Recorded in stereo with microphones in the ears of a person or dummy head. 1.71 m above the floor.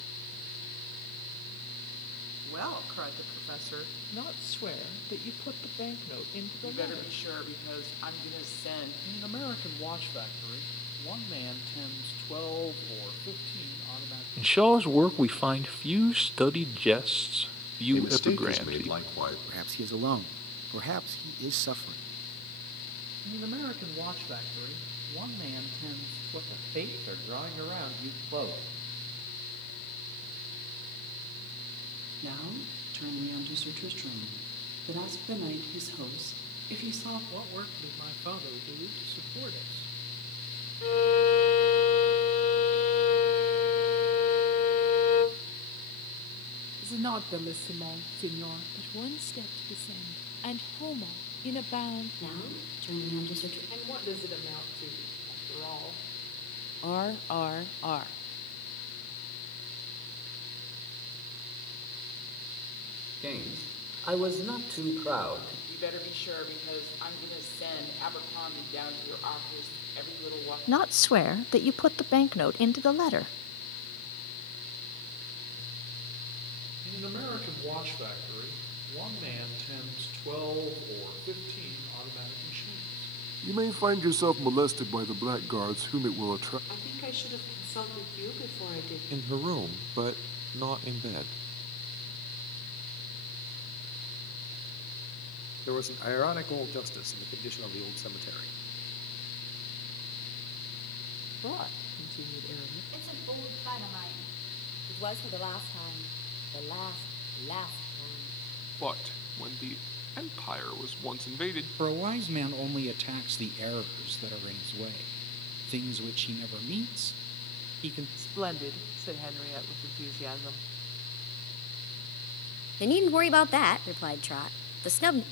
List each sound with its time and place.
2.5 s a woman speaking: 85° right, 3.5 m; by 4.0 s 50° right (ahead or behind), 2 m
4.1 s a woman speaking: 40° left (ahead or behind), 2 m
6.6 s a woman speaking: 75° left (ahead or behind), 4 m
9.0 s a man speaking: 25° left (ahead or behind), 3 m
14.4 s a man speaking: 5° right (ahead or behind), 0.7 m
17.9 s a man speaking: 85° left, 2.5 m
19.5 s a man speaking: 70° right (ahead or behind), 0.8 m
23.2 s a man speaking: 40° right (ahead or behind), 2.5 m
26.5 s a man speaking: 50° right (ahead or behind), 2.5 m
32.2 s a woman speaking: 60° right (ahead or behind), 4.5 m
37.3 s a man speaking: 50° right (ahead or behind), 2 m
40.8 s a violin: 40° left (ahead or behind), 0.7 m
46.8 s a woman speaking: 25° right (ahead or behind), 2.0 m
48.8 s a woman speaking: 35° left (ahead or behind), 0.7 m
52.2 s a woman speaking: 40° left (ahead or behind), 8 m
53.7 s a woman speaking: 30° left (ahead or behind), 6 m
56.8 s a woman speaking: 40° left (ahead or behind), 0.8 m
63.2 s a man speaking: 10° right (ahead or behind), 3.5 m
65.7 s a woman speaking: 55° left (ahead or behind), 5.5 m
70.7 s a woman speaking: 75° left (ahead or behind), 0.5 m
76.8 s a man speaking: 45° right (ahead or behind), 6.5 m
83.4 s a man speaking: 20° right (ahead or behind), 0.5 m
86.7 s a woman speaking: 40° left (ahead or behind), 5 m
89.1 s a man speaking: 30° right (ahead or behind), 1.1 m
95.7 s a man speaking: 50° left (ahead or behind), 1.5 m
101.4 s a woman speaking: 50° left (ahead or behind), 0.7 m
102.9 s a woman speaking: 80° right, 8 m
104.9 s a woman speaking: 30° left (ahead or behind), 2.5 m
108.8 s a man speaking: 5° left (ahead or behind), 1.2 m
111.8 s a man speaking: 40° right (ahead or behind), 1.3 m
118.2 s a woman speaking: 5° right (ahead or behind), 1.7 m
122.8 s a woman speaking: 45° left (ahead or behind), 0.8 m